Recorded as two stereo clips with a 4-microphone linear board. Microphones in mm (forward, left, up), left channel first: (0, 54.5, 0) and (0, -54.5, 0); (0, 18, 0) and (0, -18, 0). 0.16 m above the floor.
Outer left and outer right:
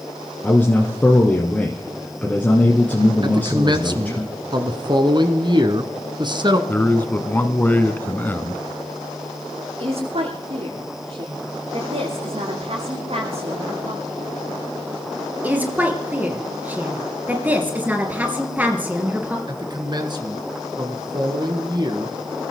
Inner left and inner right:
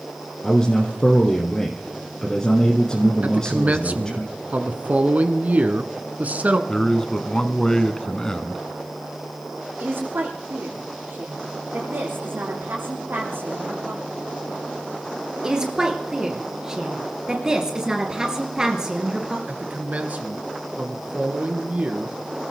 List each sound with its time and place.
0.4 s a man speaking: 15° left (ahead or behind), 2 m
3.2 s a man speaking: 45° right (ahead or behind), 1.3 m
6.7 s a man speaking: 15° left (ahead or behind), 1.2 m
9.8 s a woman speaking: 65° right (ahead or behind), 8 m
15.4 s a woman speaking: 15° right (ahead or behind), 3 m
19.5 s a man speaking: 45° right (ahead or behind), 2.5 m